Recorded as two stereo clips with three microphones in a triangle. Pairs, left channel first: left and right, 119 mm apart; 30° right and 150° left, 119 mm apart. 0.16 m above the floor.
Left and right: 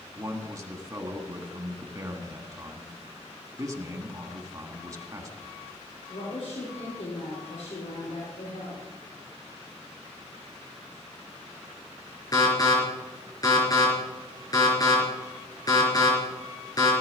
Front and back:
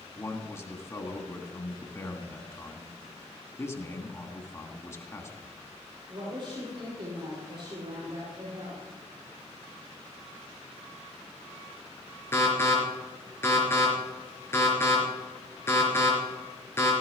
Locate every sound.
0.2 s a man speaking: 70° right, 1.7 m
6.1 s a woman speaking: 105° left, 5 m
12.3 s an alarm: 35° left, 4.5 m